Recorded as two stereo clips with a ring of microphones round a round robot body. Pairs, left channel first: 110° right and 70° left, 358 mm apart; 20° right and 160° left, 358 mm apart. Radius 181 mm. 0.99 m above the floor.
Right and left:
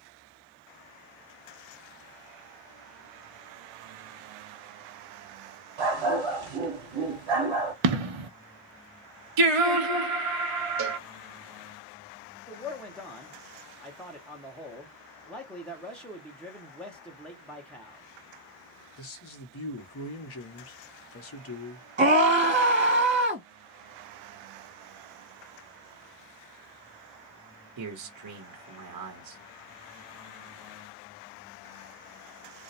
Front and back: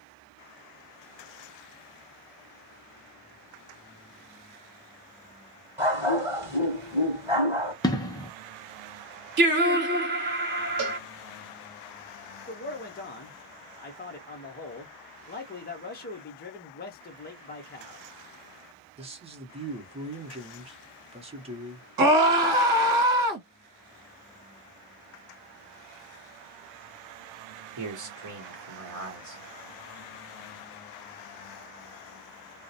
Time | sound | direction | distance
5.8 | a dog barking | 75° left | 1.4 m
7.8 | an explosion | 55° left | 0.5 m
9.4 | singing | 95° left | 0.9 m
10.8 | a cowbell | 115° left | 0.7 m
12.5 | a man speaking | 30° right | 0.7 m
19.0 | a man speaking | 135° right | 0.8 m
22.0 | a scream | 130° left | 1.6 m
27.8 | a man speaking | 115° left | 1.1 m